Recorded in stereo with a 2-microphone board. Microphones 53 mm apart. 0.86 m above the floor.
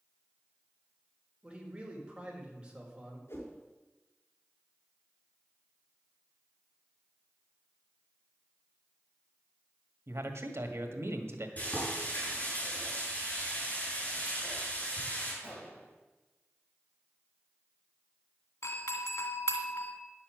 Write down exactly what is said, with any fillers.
What he really prided himself on You had a treat out here at the meeting today.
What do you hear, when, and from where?
1.4 s a man speaking: 20° right (ahead or behind), 3.5 m
3.3 s a whoosh: 55° left (ahead or behind), 5 m
10.1 s a man speaking: 65° right (ahead or behind), 1.7 m
11.6 s frying: 30° left (ahead or behind), 7.5 m
15.4 s a gunshot: 20° left (ahead or behind), 7 m
18.6 s a doorbell: 65° left (ahead or behind), 2 m